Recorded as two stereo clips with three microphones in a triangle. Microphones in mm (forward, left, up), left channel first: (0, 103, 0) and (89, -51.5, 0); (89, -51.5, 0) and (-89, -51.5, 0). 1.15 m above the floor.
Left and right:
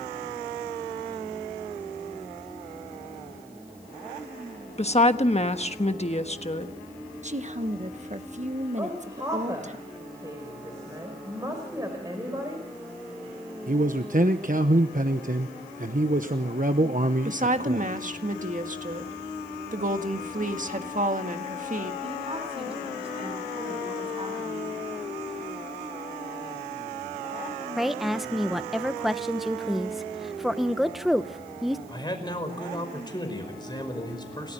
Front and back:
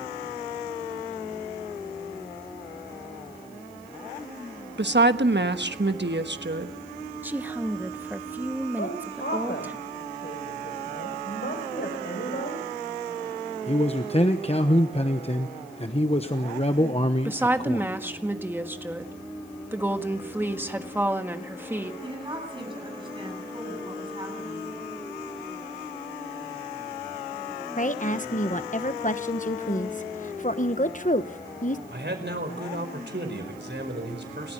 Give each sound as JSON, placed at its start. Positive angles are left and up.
{"t": 4.8, "sound": "a woman speaking", "azimuth_deg": 170, "distance_m": 1.2}
{"t": 7.2, "sound": "a woman speaking", "azimuth_deg": -100, "distance_m": 1.2}
{"t": 8.8, "sound": "a woman speaking", "azimuth_deg": 10, "distance_m": 4.0}
{"t": 13.7, "sound": "a man speaking", "azimuth_deg": -45, "distance_m": 1.0}
{"t": 17.2, "sound": "a woman speaking", "azimuth_deg": -100, "distance_m": 1.7}
{"t": 22.0, "sound": "a woman speaking", "azimuth_deg": -120, "distance_m": 8.0}
{"t": 27.8, "sound": "a woman speaking", "azimuth_deg": 30, "distance_m": 1.0}
{"t": 31.9, "sound": "a man speaking", "azimuth_deg": -175, "distance_m": 5.0}